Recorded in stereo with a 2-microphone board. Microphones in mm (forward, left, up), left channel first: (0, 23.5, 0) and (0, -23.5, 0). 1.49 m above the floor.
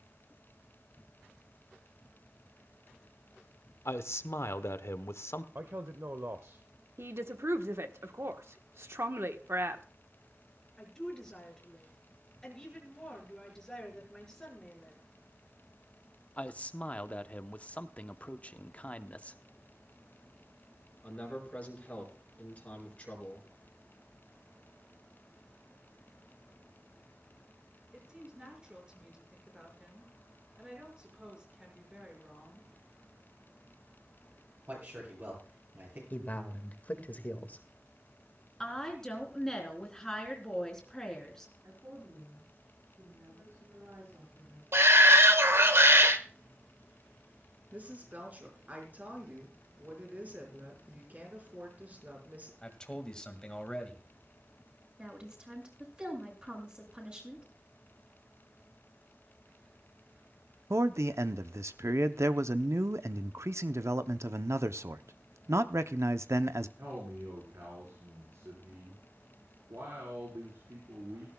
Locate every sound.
3.9 s a man speaking: 70° left (ahead or behind), 0.9 m
5.5 s a man speaking: 65° right (ahead or behind), 0.8 m
7.0 s a woman speaking: 65° right (ahead or behind), 1.2 m
10.8 s a woman speaking: 10° left (ahead or behind), 5 m
16.4 s a man speaking: 30° left (ahead or behind), 0.8 m
21.0 s a man speaking: 30° left (ahead or behind), 5 m
27.9 s a woman speaking: 20° right (ahead or behind), 5.5 m
34.7 s a man speaking: 45° right (ahead or behind), 9.5 m
36.1 s a man speaking: 35° left (ahead or behind), 1.8 m
38.6 s a woman speaking: 10° left (ahead or behind), 3.5 m
41.6 s a woman speaking: 60° right (ahead or behind), 8.5 m
44.7 s a shout: 65° right (ahead or behind), 1.5 m
47.7 s a woman speaking: 35° right (ahead or behind), 5 m
52.6 s a man speaking: 15° left (ahead or behind), 1.9 m
55.0 s a woman speaking: 25° right (ahead or behind), 6 m
60.7 s a man speaking: 85° right, 0.6 m
66.8 s a man speaking: 85° right, 4 m